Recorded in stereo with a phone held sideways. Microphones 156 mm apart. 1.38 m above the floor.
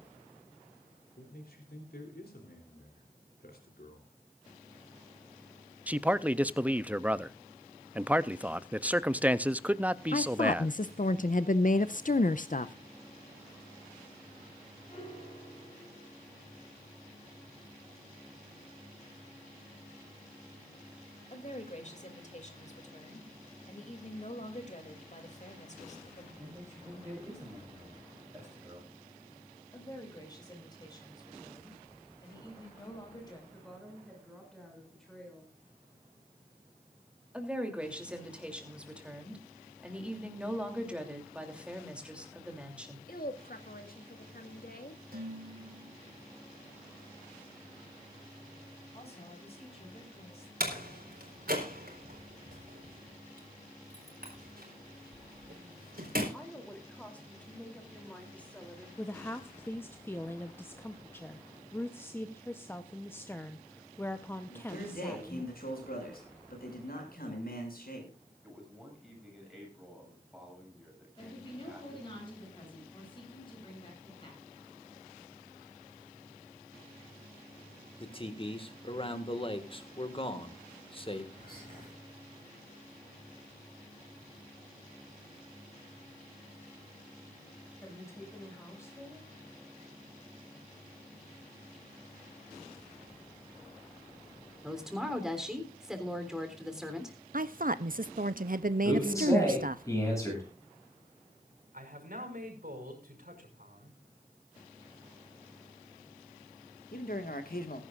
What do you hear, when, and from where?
1.2 s a man speaking: 75° left (ahead or behind), 3.5 m
5.9 s a man speaking: 10° right (ahead or behind), 0.6 m
10.1 s a woman speaking: 55° left (ahead or behind), 0.5 m
14.9 s a piano: 45° left (ahead or behind), 6 m
21.3 s a woman speaking: 45° left (ahead or behind), 3 m
26.4 s a man speaking: 20° right (ahead or behind), 3.5 m
29.7 s a woman speaking: 25° left (ahead or behind), 3 m
33.5 s a woman speaking: 5° left (ahead or behind), 6.5 m
37.3 s a woman speaking: 5° right (ahead or behind), 3 m
43.1 s a woman speaking: 65° left (ahead or behind), 1.9 m
45.1 s dishes clattering: 75° right (ahead or behind), 4 m
48.9 s a woman speaking: 40° left (ahead or behind), 5 m
50.6 s a door slam: 70° right (ahead or behind), 4 m
56.3 s a woman speaking: 10° left (ahead or behind), 3 m
59.0 s a woman speaking: 15° left (ahead or behind), 0.8 m
64.5 s a man speaking: 70° left (ahead or behind), 6.5 m
68.4 s a man speaking: 5° right (ahead or behind), 7.5 m
71.2 s a woman speaking: 30° left (ahead or behind), 9 m
78.0 s a man speaking: 35° left (ahead or behind), 1.8 m
81.4 s whispering: 30° left (ahead or behind), 8.5 m
87.8 s a woman speaking: 15° left (ahead or behind), 7 m
94.6 s a woman speaking: 5° right (ahead or behind), 3.5 m
97.3 s a woman speaking: 60° right (ahead or behind), 0.6 m
98.8 s a man speaking: 20° left (ahead or behind), 8 m
101.7 s a man speaking: 65° right (ahead or behind), 6 m
106.9 s a man speaking: 70° left (ahead or behind), 1.7 m